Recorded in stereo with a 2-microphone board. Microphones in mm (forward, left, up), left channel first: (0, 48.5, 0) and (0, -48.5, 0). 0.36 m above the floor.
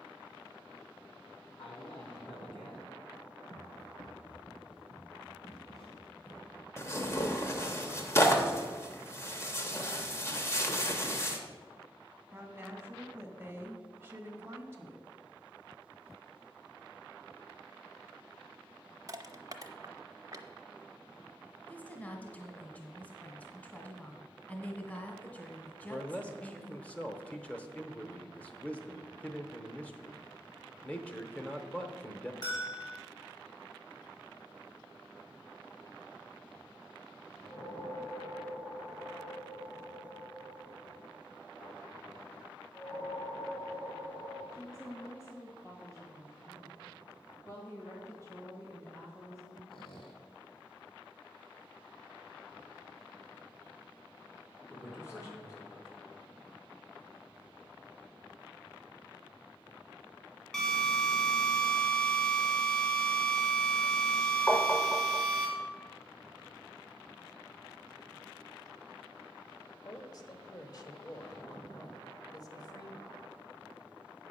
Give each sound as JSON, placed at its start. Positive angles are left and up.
{"t": 1.6, "sound": "a man speaking", "side_deg": 70, "distance_m": 3.5}
{"t": 3.5, "sound": "running footsteps", "side_deg": 75, "distance_m": 1.7}
{"t": 6.8, "sound": "tearing paper", "side_deg": 30, "distance_m": 1.0}
{"t": 12.3, "sound": "a woman speaking", "side_deg": -20, "distance_m": 1.5}
{"t": 19.1, "sound": "crushing", "side_deg": -40, "distance_m": 0.7}
{"t": 21.7, "sound": "a woman speaking", "side_deg": 15, "distance_m": 1.1}
{"t": 25.9, "sound": "a man speaking", "side_deg": 15, "distance_m": 0.9}
{"t": 32.4, "sound": "a bell", "side_deg": 45, "distance_m": 4.5}
{"t": 37.4, "sound": "a whoosh", "side_deg": 70, "distance_m": 2.5}
{"t": 42.7, "sound": "a whoosh", "side_deg": 35, "distance_m": 3.0}
{"t": 44.5, "sound": "a woman speaking", "side_deg": 30, "distance_m": 1.7}
{"t": 49.7, "sound": "a squeak", "side_deg": 70, "distance_m": 2.0}
{"t": 54.7, "sound": "a man speaking", "side_deg": 30, "distance_m": 4.0}
{"t": 60.5, "sound": "a drill", "side_deg": 10, "distance_m": 3.0}
{"t": 64.5, "sound": "tapping", "side_deg": 25, "distance_m": 1.1}
{"t": 69.8, "sound": "a man speaking", "side_deg": 40, "distance_m": 1.1}